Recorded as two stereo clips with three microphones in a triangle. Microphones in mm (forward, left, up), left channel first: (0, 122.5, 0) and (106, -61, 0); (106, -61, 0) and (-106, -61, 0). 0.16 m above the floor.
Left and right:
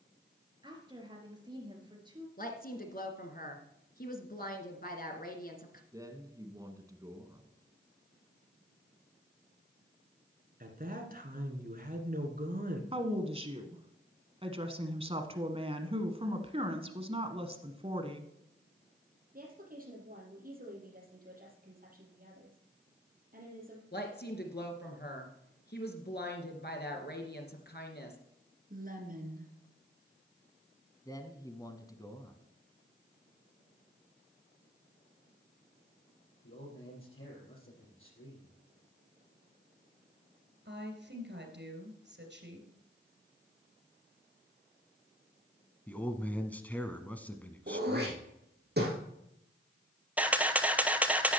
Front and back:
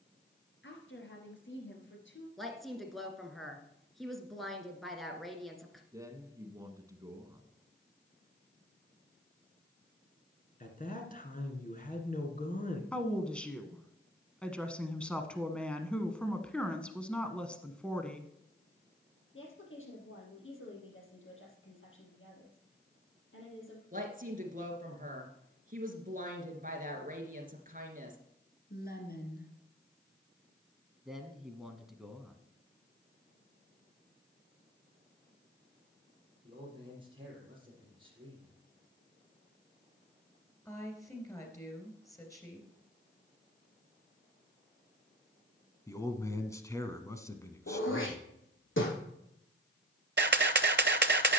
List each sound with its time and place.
0.6 s a woman speaking: 10° left, 2.5 m
2.4 s a woman speaking: 90° left, 1.7 m
5.9 s a man speaking: 120° right, 1.3 m
10.6 s a man speaking: 35° right, 2.0 m
12.9 s a woman speaking: 80° right, 1.2 m
19.3 s a woman speaking: 15° right, 4 m
23.9 s a woman speaking: 140° left, 2 m
28.7 s a woman speaking: 25° right, 2.5 m
31.1 s a man speaking: 95° left, 1.1 m
36.4 s a man speaking: 115° left, 5.5 m
40.6 s a woman speaking: 75° right, 3 m
45.9 s a man speaking: 50° left, 1.0 m
47.7 s throat clearing: 20° right, 3 m
50.2 s a camera shutter: 140° right, 0.6 m